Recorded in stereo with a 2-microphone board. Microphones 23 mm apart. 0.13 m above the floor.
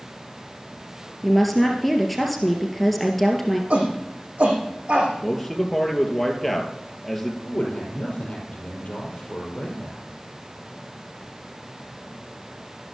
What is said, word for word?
You must not fear to trust me, because I doubt my... Oh, oh, oh. Most of the party was wiped out, as the... would have had nothing happened to them, Josh, for a late now.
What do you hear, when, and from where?
1.2 s a woman speaking: 5° left (ahead or behind), 2 m
3.7 s a shout: 60° right (ahead or behind), 7 m
5.2 s a man speaking: 10° left (ahead or behind), 3 m
7.4 s a man speaking: 55° left (ahead or behind), 4.5 m